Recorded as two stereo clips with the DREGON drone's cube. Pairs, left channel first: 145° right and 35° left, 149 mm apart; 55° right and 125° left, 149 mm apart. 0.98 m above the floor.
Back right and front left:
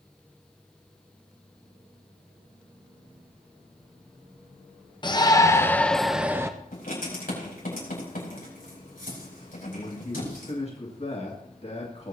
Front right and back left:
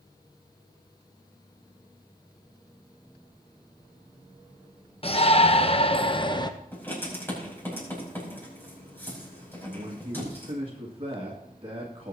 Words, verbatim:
And when he was finished with that, Dad called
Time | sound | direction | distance
5.0 | a shout | 95° right | 1.0 m
6.7 | writing | 130° right | 5.5 m
9.6 | a man speaking | 175° left | 1.9 m